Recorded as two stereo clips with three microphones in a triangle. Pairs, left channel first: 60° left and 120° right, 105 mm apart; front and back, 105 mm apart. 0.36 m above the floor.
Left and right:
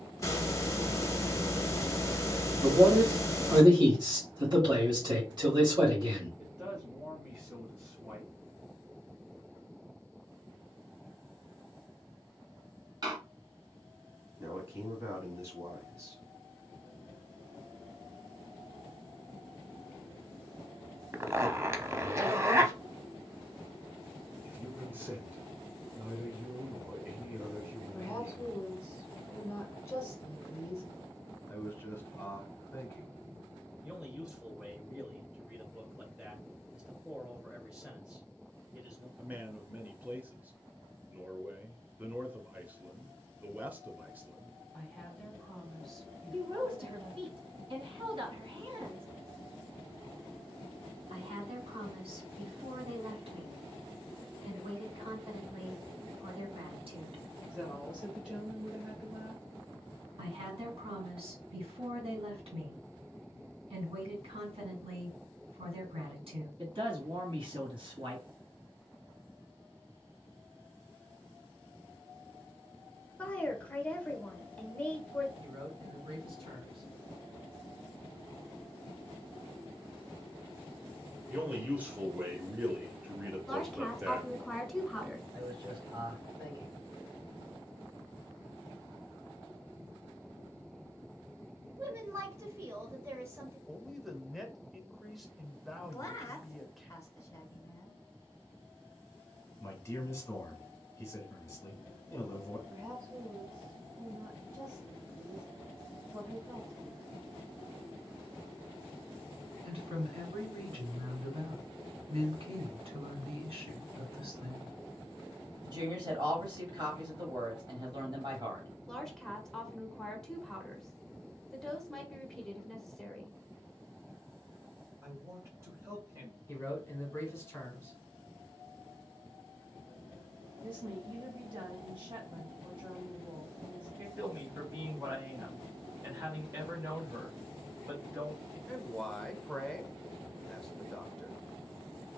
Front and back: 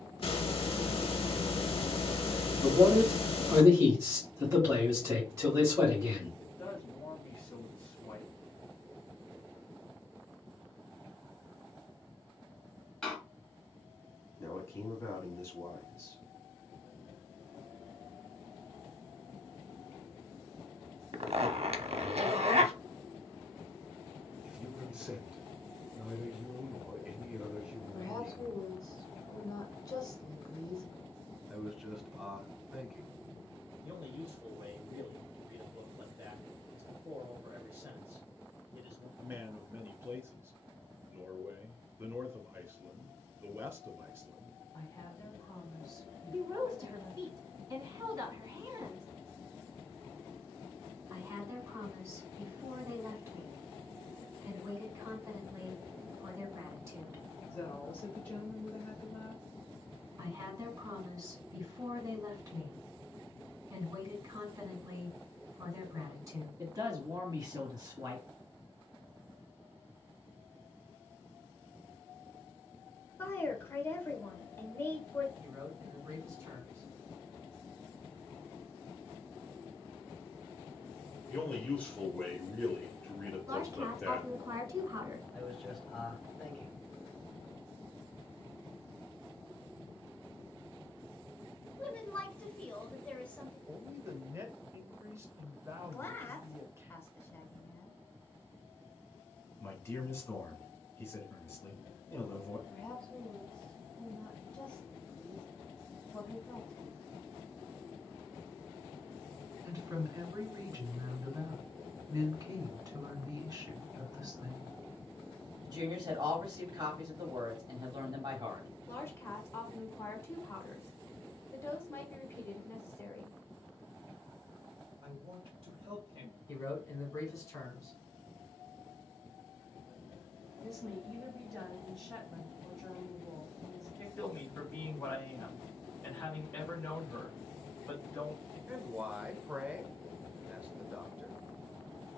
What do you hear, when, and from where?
0.2 s a hiss: 5° left, 0.8 m
2.6 s a man speaking: 135° right, 2.0 m
6.4 s a man speaking: 55° right, 1.5 m
13.0 s a door slam: 80° right, 1.9 m
14.4 s a man speaking: 60° right, 2.5 m
21.1 s a zipper: straight behind, 0.5 m
24.4 s a man speaking: 130° right, 1.3 m
27.9 s a woman speaking: 15° left, 1.8 m
31.5 s a man speaking: 100° left, 0.9 m
33.8 s a man speaking: 175° left, 1.2 m
39.2 s a man speaking: 165° right, 0.8 m
44.7 s a woman speaking: 25° right, 1.9 m
46.3 s a woman speaking: 135° right, 2.5 m
51.1 s a woman speaking: 120° right, 2.5 m
57.5 s a woman speaking: 45° right, 1.4 m
60.2 s a woman speaking: 130° right, 2.5 m
66.6 s a man speaking: 135° right, 2.5 m
73.2 s a woman speaking: straight ahead, 1.1 m
75.4 s a man speaking: 125° right, 3 m
81.3 s a man speaking: 60° right, 0.9 m
83.5 s a woman speaking: 150° left, 1.3 m
85.3 s a man speaking: 85° right, 2.5 m
91.8 s a woman speaking: 70° right, 1.4 m
93.7 s a man speaking: 150° left, 0.9 m
95.9 s a woman speaking: 40° left, 0.9 m
99.6 s a man speaking: 30° left, 1.4 m
102.7 s a woman speaking: 70° right, 2.0 m
109.6 s a woman speaking: 130° right, 2.5 m
115.6 s a woman speaking: 150° right, 2 m
118.9 s a woman speaking: 20° right, 1.2 m
125.0 s a man speaking: 175° right, 1.2 m
126.5 s a man speaking: 20° left, 1.6 m
130.6 s a woman speaking: 90° right, 2.5 m
134.2 s a man speaking: 65° right, 2 m
138.7 s a man speaking: 135° left, 0.8 m